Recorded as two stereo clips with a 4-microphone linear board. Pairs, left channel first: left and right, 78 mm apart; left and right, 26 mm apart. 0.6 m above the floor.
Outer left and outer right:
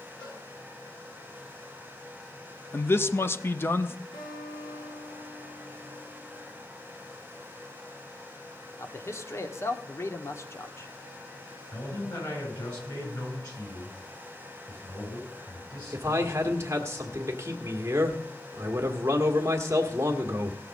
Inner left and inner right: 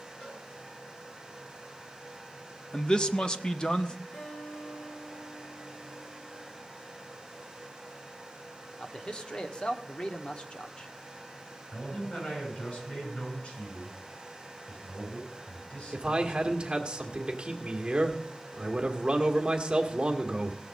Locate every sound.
0.2 s a cowbell: 60° left (ahead or behind), 7 m
2.7 s a man speaking: 30° left (ahead or behind), 0.6 m
4.1 s a guitar: 80° left, 7 m
8.8 s a man speaking: 35° left (ahead or behind), 1.0 m
11.7 s a man speaking: 55° left (ahead or behind), 6 m
15.9 s a man speaking: 35° right (ahead or behind), 1.5 m